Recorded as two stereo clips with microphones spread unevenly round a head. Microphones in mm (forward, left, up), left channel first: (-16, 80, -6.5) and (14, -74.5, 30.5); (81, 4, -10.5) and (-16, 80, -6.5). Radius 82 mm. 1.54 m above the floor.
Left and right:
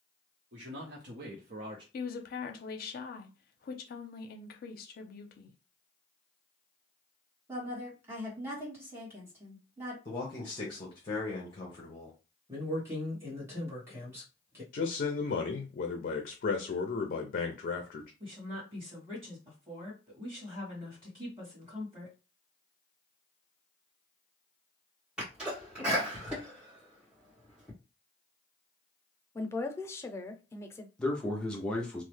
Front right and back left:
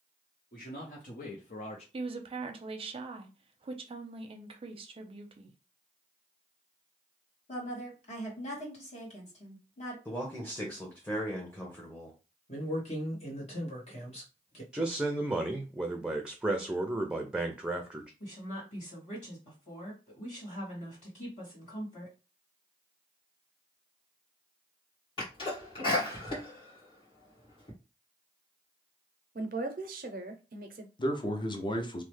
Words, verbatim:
We shall not have to wait for our... She was apparently shy, which only increased her beauty. Well, Mother, I have nothing to say against him. Not... The walking sticks looked very uncomfortable. Men working in the timber camps get... Just send the money, whether by express order or by bank drafters. We shall not be so rich as before, but we shall have enough to keep us in comfort. When boiled with sugar, it makes it... Therefore his wife was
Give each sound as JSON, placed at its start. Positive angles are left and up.
{"t": 0.5, "sound": "a man speaking", "azimuth_deg": -60, "distance_m": 0.9}
{"t": 1.9, "sound": "a woman speaking", "azimuth_deg": 130, "distance_m": 0.6}
{"t": 7.5, "sound": "a woman speaking", "azimuth_deg": -5, "distance_m": 1.9}
{"t": 10.1, "sound": "a man speaking", "azimuth_deg": 35, "distance_m": 1.0}
{"t": 12.5, "sound": "a man speaking", "azimuth_deg": -5, "distance_m": 1.7}
{"t": 14.7, "sound": "a man speaking", "azimuth_deg": 60, "distance_m": 0.5}
{"t": 18.2, "sound": "a woman speaking", "azimuth_deg": -5, "distance_m": 1.9}
{"t": 25.2, "sound": "a sneeze", "azimuth_deg": 5, "distance_m": 1.6}
{"t": 29.4, "sound": "a woman speaking", "azimuth_deg": 175, "distance_m": 0.5}
{"t": 31.0, "sound": "a man speaking", "azimuth_deg": 15, "distance_m": 0.6}